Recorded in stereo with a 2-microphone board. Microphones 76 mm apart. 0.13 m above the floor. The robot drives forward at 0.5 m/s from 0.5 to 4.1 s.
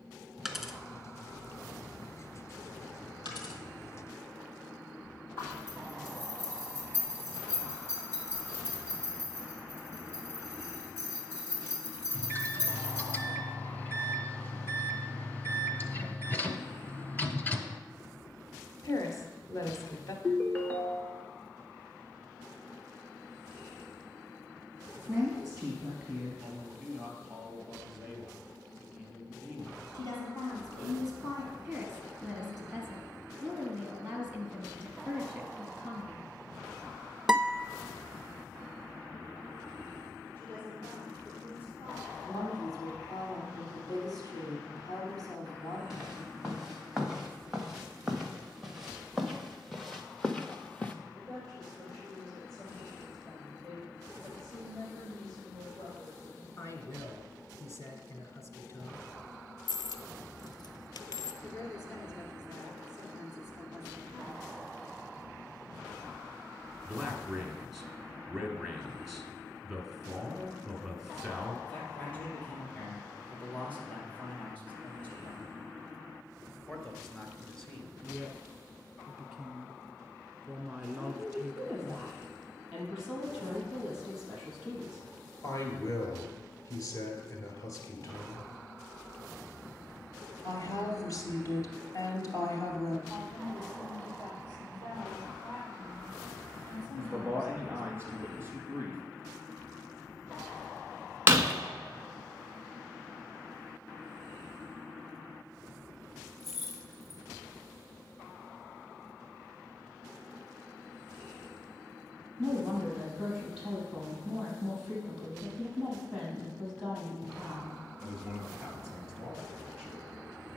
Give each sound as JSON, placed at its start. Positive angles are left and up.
{"t": 0.5, "sound": "a dropped coin", "side_deg": -5, "distance_m": 0.7}
{"t": 3.2, "sound": "a dropped coin", "side_deg": 70, "distance_m": 2.5}
{"t": 5.4, "sound": "a zipper", "side_deg": 30, "distance_m": 3.5}
{"t": 12.1, "sound": "a microwave", "side_deg": 25, "distance_m": 0.9}
{"t": 18.8, "sound": "a woman speaking", "side_deg": 45, "distance_m": 1.8}
{"t": 20.2, "sound": "a ringtone", "side_deg": 15, "distance_m": 0.5}
{"t": 25.1, "sound": "a woman speaking", "side_deg": -10, "distance_m": 2.5}
{"t": 26.4, "sound": "a man speaking", "side_deg": -5, "distance_m": 2.5}
{"t": 29.9, "sound": "a woman speaking", "side_deg": 55, "distance_m": 3.5}
{"t": 31.6, "sound": "a woman speaking", "side_deg": -15, "distance_m": 2.5}
{"t": 37.3, "sound": "a guitar", "side_deg": -5, "distance_m": 0.7}
{"t": 40.4, "sound": "a woman speaking", "side_deg": 25, "distance_m": 2.5}
{"t": 42.2, "sound": "a woman speaking", "side_deg": 55, "distance_m": 3.5}
{"t": 45.9, "sound": "footsteps", "side_deg": -10, "distance_m": 3.5}
{"t": 51.1, "sound": "a woman speaking", "side_deg": 10, "distance_m": 2.5}
{"t": 56.6, "sound": "a man speaking", "side_deg": 40, "distance_m": 1.5}
{"t": 59.7, "sound": "a dropped coin", "side_deg": 70, "distance_m": 0.6}
{"t": 61.4, "sound": "a woman speaking", "side_deg": 25, "distance_m": 2.0}
{"t": 66.8, "sound": "a man speaking", "side_deg": -5, "distance_m": 1.4}
{"t": 71.6, "sound": "a man speaking", "side_deg": 20, "distance_m": 3.0}
{"t": 76.7, "sound": "a man speaking", "side_deg": 5, "distance_m": 1.5}
{"t": 78.0, "sound": "a woman speaking", "side_deg": -15, "distance_m": 1.1}
{"t": 80.9, "sound": "a woman speaking", "side_deg": -10, "distance_m": 4.5}
{"t": 85.4, "sound": "a man speaking", "side_deg": 50, "distance_m": 1.9}
{"t": 90.4, "sound": "a woman speaking", "side_deg": 50, "distance_m": 2.0}
{"t": 93.1, "sound": "a woman speaking", "side_deg": 20, "distance_m": 4.5}
{"t": 96.9, "sound": "a man speaking", "side_deg": -25, "distance_m": 3.5}
{"t": 101.3, "sound": "breaking glass", "side_deg": -30, "distance_m": 1.5}
{"t": 106.4, "sound": "keys jangling", "side_deg": -5, "distance_m": 2.5}
{"t": 112.4, "sound": "a woman speaking", "side_deg": -10, "distance_m": 4.5}
{"t": 118.0, "sound": "a man speaking", "side_deg": -15, "distance_m": 2.5}